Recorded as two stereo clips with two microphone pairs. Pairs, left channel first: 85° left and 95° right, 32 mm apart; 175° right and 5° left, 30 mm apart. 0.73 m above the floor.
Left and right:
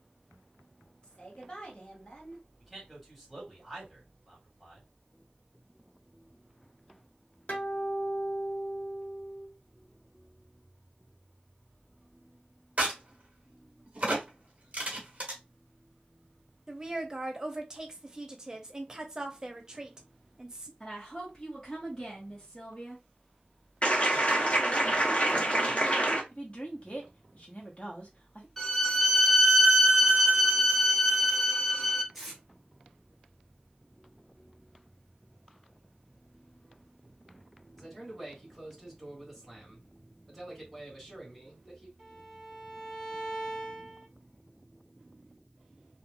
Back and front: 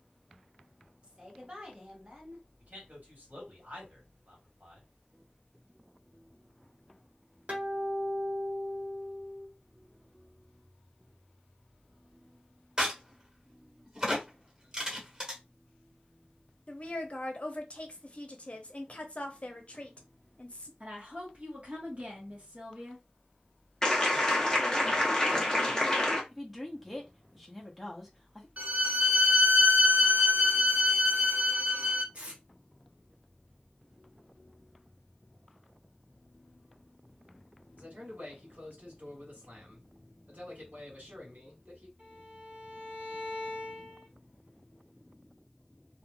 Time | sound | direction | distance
1.0 | a woman speaking | 40° left | 1.4 m
2.6 | a man speaking | 5° right | 1.8 m
7.5 | a guitar | 50° left | 1.0 m
12.8 | a crack | 60° right | 1.2 m
16.7 | a woman speaking | 155° right | 0.7 m
20.8 | a woman speaking | 15° left | 1.2 m
23.8 | a clap | 120° left | 0.9 m
26.3 | a woman speaking | 90° left | 1.1 m
28.6 | a violin | straight ahead | 0.7 m
32.1 | tape being pulled | 10° right | 1.3 m
37.8 | a man speaking | straight ahead | 1.9 m
42.0 | a violin | straight ahead | 1.9 m